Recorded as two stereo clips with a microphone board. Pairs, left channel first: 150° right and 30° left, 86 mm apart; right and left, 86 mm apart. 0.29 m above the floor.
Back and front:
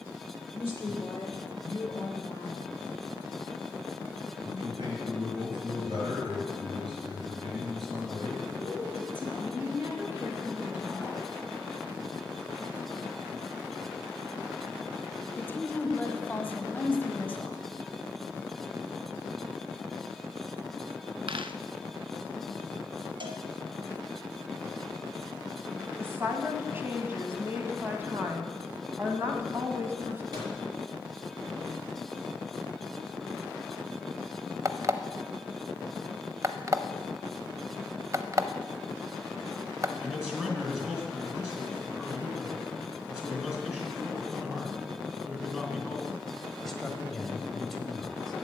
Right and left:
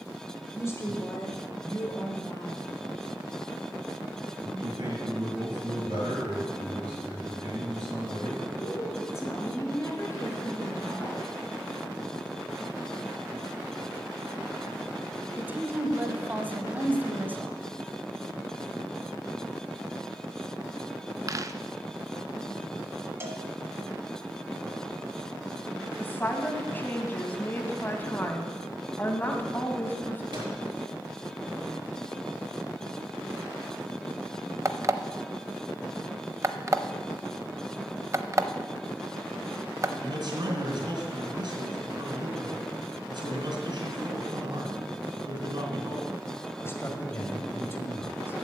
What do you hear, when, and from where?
0.5 s a woman speaking: 115° right, 1.2 m
4.4 s a man speaking: 60° left, 4.5 m
8.6 s a woman speaking: 35° right, 3 m
15.4 s a woman speaking: 150° left, 1.2 m
21.3 s a dropped coin: 40° left, 0.5 m
23.2 s a cowbell: 30° left, 1.3 m
26.0 s a woman speaking: 30° right, 1.6 m
30.3 s a microwave: 60° left, 4 m
34.6 s an alarm clock: 60° left, 0.6 m
40.0 s a man speaking: 105° left, 3 m
46.6 s a man speaking: 65° right, 1.6 m